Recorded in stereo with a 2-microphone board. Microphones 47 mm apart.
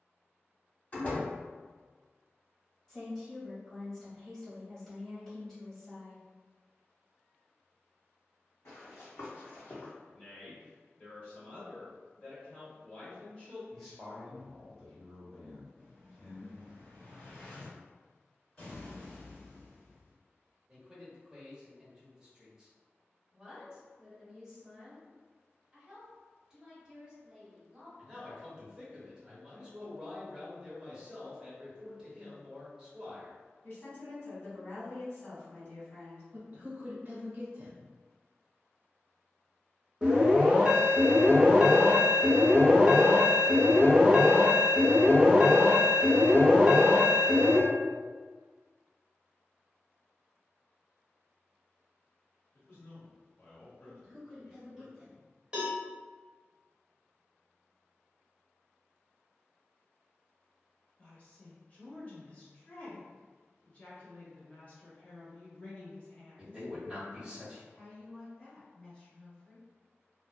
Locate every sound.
0.9 s a door slam: 35° left (ahead or behind), 1.2 m
2.9 s a woman speaking: 10° left (ahead or behind), 1.2 m
8.7 s running footsteps: 80° left, 1.4 m; by 9.9 s 30° left (ahead or behind), 0.8 m
10.1 s a man speaking: 30° left (ahead or behind), 1.2 m
13.7 s a man speaking: centre (ahead or behind), 1.4 m
15.8 s an explosion: 20° left (ahead or behind), 1.5 m
20.7 s a man speaking: 15° right (ahead or behind), 1.0 m
23.3 s a woman speaking: 20° right (ahead or behind), 1.0 m
25.7 s a woman speaking: 20° right (ahead or behind), 1.0 m
28.0 s a man speaking: 20° right (ahead or behind), 0.9 m
33.6 s a woman speaking: 45° left (ahead or behind), 2.0 m
36.3 s a man speaking: 30° right (ahead or behind), 1.1 m
40.0 s an alarm: 15° right (ahead or behind), 0.9 m
52.5 s a man speaking: 55° left (ahead or behind), 1.4 m
53.9 s a man speaking: 5° right (ahead or behind), 1.4 m
55.5 s a cowbell: 25° right (ahead or behind), 0.9 m
61.0 s a woman speaking: 30° left (ahead or behind), 0.9 m
66.4 s a man speaking: 5° right (ahead or behind), 1.5 m
67.7 s a woman speaking: 25° left (ahead or behind), 0.8 m